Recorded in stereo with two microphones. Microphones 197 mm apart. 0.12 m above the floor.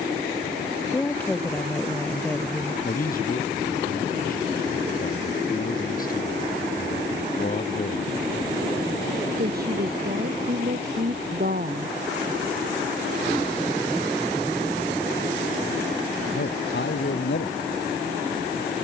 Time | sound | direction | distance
0.9 | a woman speaking | 10° left (ahead or behind) | ?
2.9 | a man speaking | 45° left (ahead or behind) | ?
9.4 | a woman speaking | 50° right (ahead or behind) | ?
16.3 | a man speaking | 65° left (ahead or behind) | ?